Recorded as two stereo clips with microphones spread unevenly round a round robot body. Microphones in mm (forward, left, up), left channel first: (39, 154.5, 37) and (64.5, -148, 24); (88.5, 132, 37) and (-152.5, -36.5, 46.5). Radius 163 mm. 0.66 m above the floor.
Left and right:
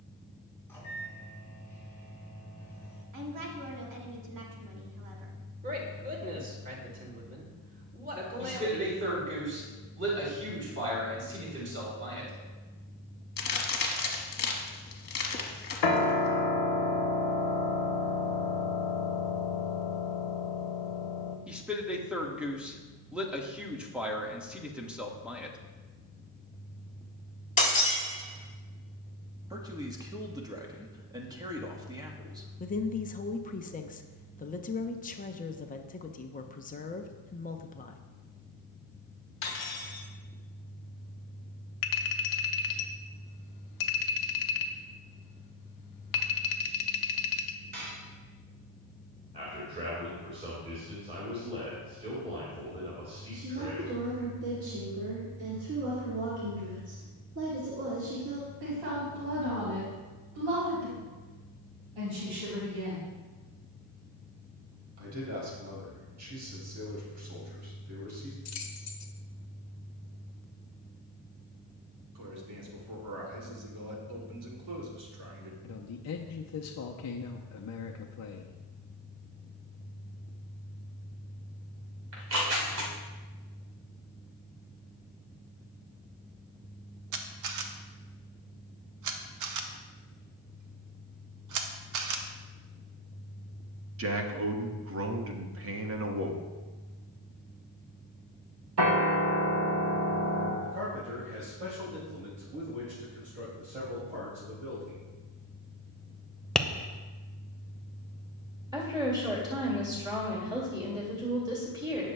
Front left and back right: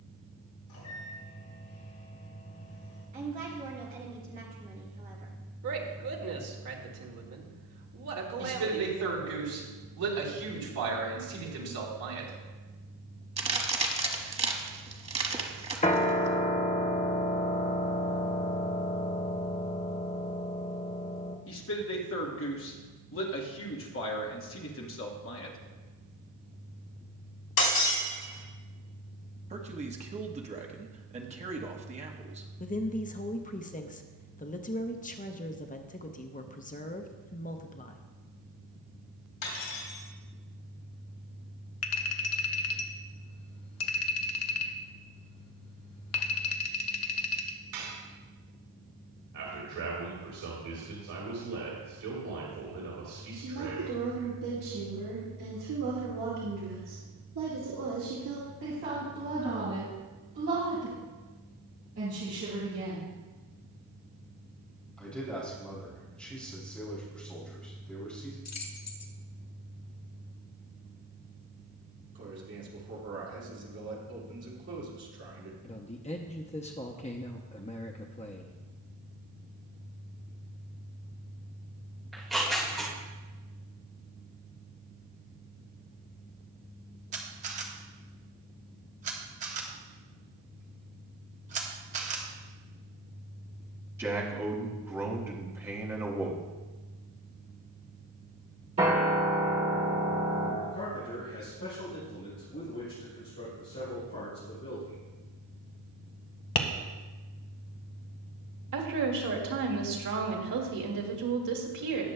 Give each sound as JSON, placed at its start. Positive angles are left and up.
{"t": 0.7, "sound": "a microwave", "azimuth_deg": 15, "distance_m": 4.5}
{"t": 3.1, "sound": "a woman speaking", "azimuth_deg": -80, "distance_m": 2.0}
{"t": 5.6, "sound": "a man speaking", "azimuth_deg": -140, "distance_m": 1.7}
{"t": 8.4, "sound": "a man speaking", "azimuth_deg": -140, "distance_m": 3.0}
{"t": 13.4, "sound": "a crack", "azimuth_deg": 150, "distance_m": 1.3}
{"t": 15.8, "sound": "a piano", "azimuth_deg": 100, "distance_m": 1.0}
{"t": 21.5, "sound": "a man speaking", "azimuth_deg": 0, "distance_m": 1.3}
{"t": 27.6, "sound": "breaking glass", "azimuth_deg": 30, "distance_m": 4.5}
{"t": 29.5, "sound": "a man speaking", "azimuth_deg": -130, "distance_m": 1.0}
{"t": 32.6, "sound": "a woman speaking", "azimuth_deg": 55, "distance_m": 0.7}
{"t": 39.4, "sound": "cutlery clinking", "azimuth_deg": 50, "distance_m": 2.5}
{"t": 41.8, "sound": "a clink", "azimuth_deg": 70, "distance_m": 0.8}
{"t": 47.7, "sound": "dishes clattering", "azimuth_deg": -150, "distance_m": 3.5}
{"t": 49.3, "sound": "a man speaking", "azimuth_deg": -155, "distance_m": 2.5}
{"t": 53.3, "sound": "a woman speaking", "azimuth_deg": -130, "distance_m": 2.0}
{"t": 58.6, "sound": "a woman speaking", "azimuth_deg": -95, "distance_m": 4.5}
{"t": 65.0, "sound": "a man speaking", "azimuth_deg": -50, "distance_m": 4.5}
{"t": 68.5, "sound": "keys jangling", "azimuth_deg": 65, "distance_m": 1.4}
{"t": 72.2, "sound": "a man speaking", "azimuth_deg": -90, "distance_m": 2.5}
{"t": 75.6, "sound": "a man speaking", "azimuth_deg": 95, "distance_m": 0.6}
{"t": 82.1, "sound": "tearing paper", "azimuth_deg": -55, "distance_m": 3.0}
{"t": 87.1, "sound": "a camera shutter", "azimuth_deg": -80, "distance_m": 0.9}
{"t": 94.0, "sound": "a man speaking", "azimuth_deg": -65, "distance_m": 1.2}
{"t": 98.8, "sound": "a piano", "azimuth_deg": -75, "distance_m": 5.0}
{"t": 100.6, "sound": "a man speaking", "azimuth_deg": -20, "distance_m": 4.5}
{"t": 106.5, "sound": "tapping", "azimuth_deg": 10, "distance_m": 0.8}
{"t": 108.7, "sound": "a woman speaking", "azimuth_deg": -165, "distance_m": 1.9}